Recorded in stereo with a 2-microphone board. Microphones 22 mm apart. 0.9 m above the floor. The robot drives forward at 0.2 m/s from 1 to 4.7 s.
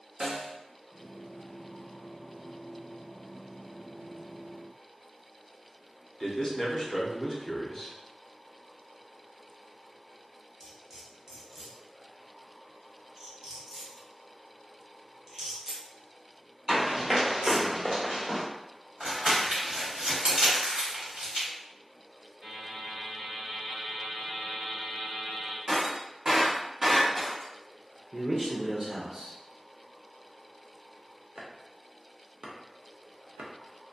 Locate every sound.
0.2 s a snare drum: 35° right (ahead or behind), 0.6 m
6.2 s a man speaking: 25° left (ahead or behind), 0.7 m
10.6 s cutlery clinking: 30° right (ahead or behind), 0.8 m
16.7 s running footsteps: 30° right (ahead or behind), 1.2 m; by 18.4 s 45° right (ahead or behind), 1.4 m
19.0 s crumpling: 70° right (ahead or behind), 1.2 m
22.4 s a buzzer: 55° right (ahead or behind), 1.6 m
25.7 s breaking glass: 30° right (ahead or behind), 0.8 m
28.1 s a man speaking: 35° right (ahead or behind), 0.6 m
31.4 s chopping: 50° right (ahead or behind), 0.5 m